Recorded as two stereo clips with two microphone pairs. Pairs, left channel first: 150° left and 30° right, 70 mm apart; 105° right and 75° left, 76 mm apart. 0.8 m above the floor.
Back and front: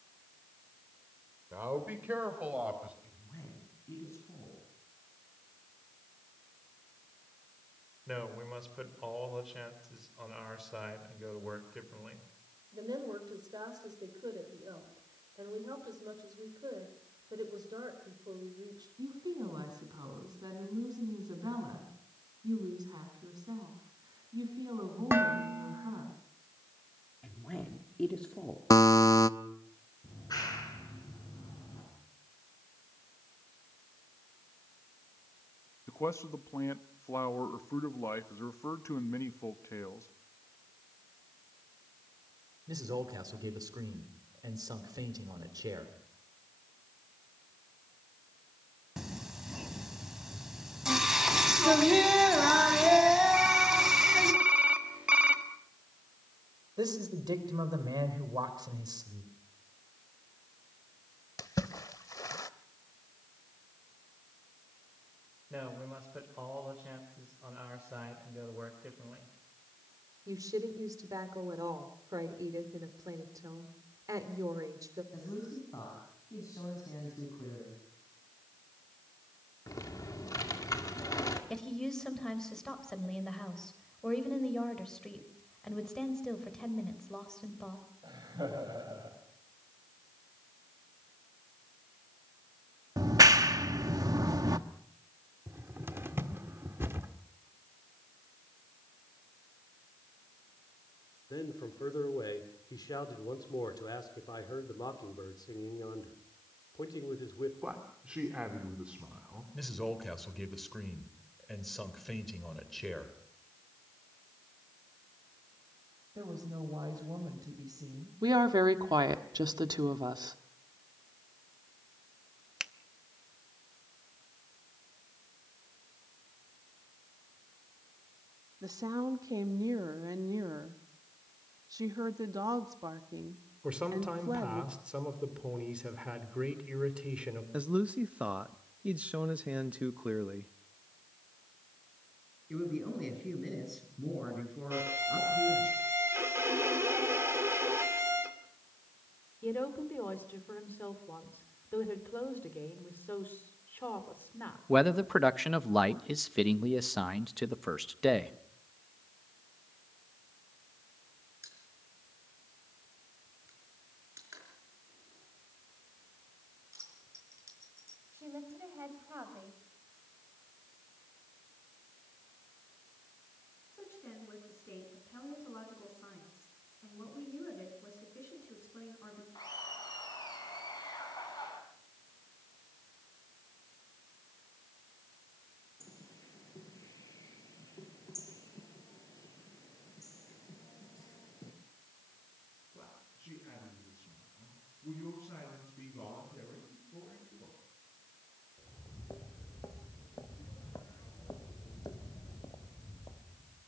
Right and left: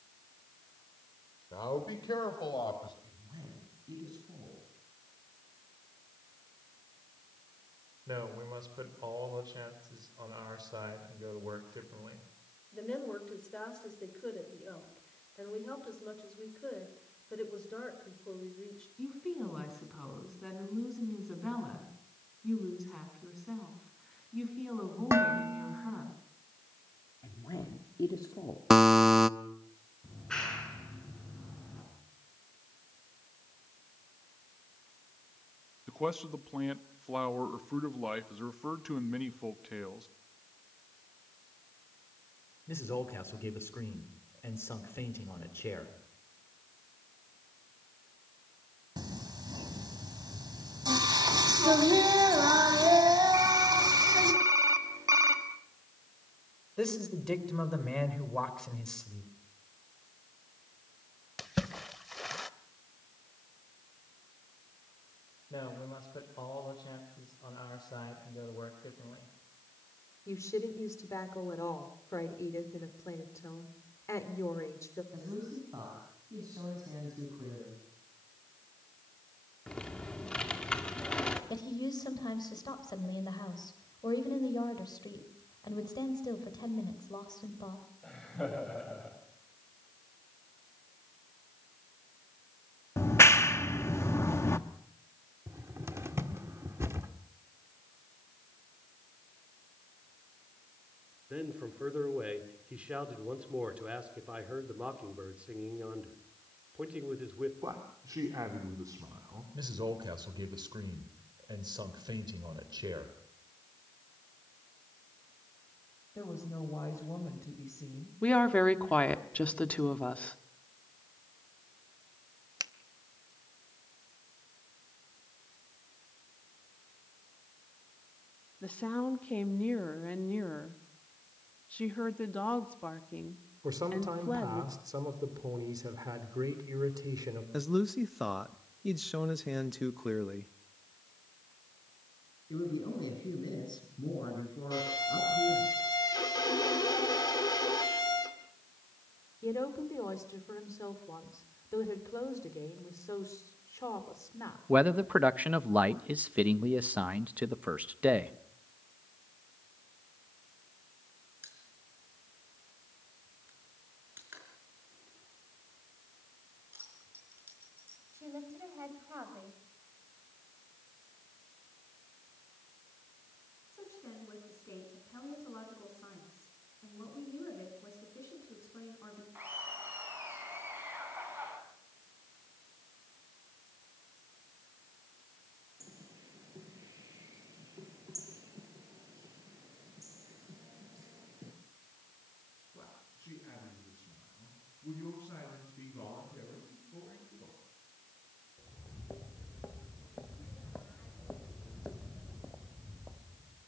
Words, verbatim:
Now be careful, officer. Wait, it is full. No, we must put all the chances on our side and go to work differently. The men worked as fast as they could at the elk, and we helped as much as we could, but it was dark before we reached... You feel, I suppose, that in losing Isabella, you lose half yourself. You feel a void in your heart. And when it is full... The quest of the plant, flower, or fruit of life is referred to in many folk tales. Missus Oldcastle gave a scream and sunk fainting on a chair. So here I am. This is the dictum of the man who walks in his sleep. No, we must put all the chances on our side and go to work differently. You shouldn't use tobacco at all, cried Edith in a plaintive tone. At your age, Phil. As Lucy thought, he saw his hands do clearly. Yet he used sometimes to stop suddenly in the house, or even in the yard or street, and would stand still for ten minutes, lost in thought. Then, from further away, he shouted once more to ask if I heard the mockingbird singing yonder. Pointing with his whip... What? She added with a smile. Missus Oldcastle gave a scream and sunk fainting on a chair. There was no wise woman to be seen. We are very quiet, just the two of us. The sound came nearer and nearer. She heard the dogs barking. For some time fled. past, some of the ponies have had great irritation of... As Lucy thought, he'd shown his hand too clearly. It would be only a few minutes more before up he... He had opened the oyster for himself once, though it had closed again with so sharp a snap. Whether the production of light is fittingly assigned to the first day. She lifted her head proudly. Such then was the state of paleontological science, and what we knew of it was sufficient to explain our... Well, she added with a smile, will your silence be voluntary or enforced?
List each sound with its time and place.
1.5 s a man speaking: 90° right, 3 m; by 2.9 s 105° right, 5 m
3.0 s a woman speaking: 100° left, 7.5 m
8.1 s a man speaking: 55° left, 3.5 m
12.7 s a woman speaking: 30° right, 3.5 m
19.0 s a woman speaking: 15° right, 6.5 m
25.1 s dishes clattering: 25° left, 1.5 m
27.2 s a woman speaking: 135° right, 1.8 m
28.7 s a buzzer: 155° left, 0.7 m
30.0 s a clap: 170° left, 8.5 m
35.9 s a man speaking: 155° left, 1.0 m
42.7 s a man speaking: 55° right, 3 m
49.0 s singing: 50° left, 2.5 m
53.3 s typing on a keyboard: 35° left, 1.8 m
56.8 s a man speaking: 25° right, 3.5 m
61.4 s a splash: 165° left, 0.8 m
65.5 s a man speaking: 105° right, 3.5 m
70.3 s a woman speaking: 60° right, 3 m
75.1 s a man speaking: 110° left, 6.5 m
79.7 s typing on a keyboard: 175° left, 1.9 m
81.5 s a woman speaking: 130° right, 3 m
88.0 s laughter: 25° right, 5 m
93.0 s a clap: 55° right, 1.0 m
95.5 s a cupboard door: 20° left, 1.5 m
101.3 s a man speaking: 145° left, 3 m
107.6 s a man speaking: 40° left, 2.5 m
109.5 s a man speaking: 60° left, 3 m
116.2 s a woman speaking: 55° right, 4 m
118.2 s a woman speaking: 35° right, 1.3 m
122.6 s a finger snap: 45° left, 0.6 m
128.6 s a woman speaking: 40° right, 1.2 m
133.6 s a man speaking: 40° left, 2.5 m
137.5 s a man speaking: 5° right, 0.6 m
142.5 s a man speaking: 120° right, 9.5 m
144.7 s a violin: 85° right, 2.5 m
149.4 s a woman speaking: 150° right, 3 m
154.7 s a man speaking: 55° left, 0.6 m
161.4 s a pop: 15° left, 5 m
168.1 s a woman speaking: 20° left, 4.5 m
173.7 s a woman speaking: 160° right, 9 m
179.3 s laughter: 135° left, 8.5 m
185.8 s a bird: 115° left, 3.5 m
192.7 s a man speaking: 165° right, 10 m
198.6 s footsteps: 165° right, 3.5 m; by 203.7 s 140° left, 1.8 m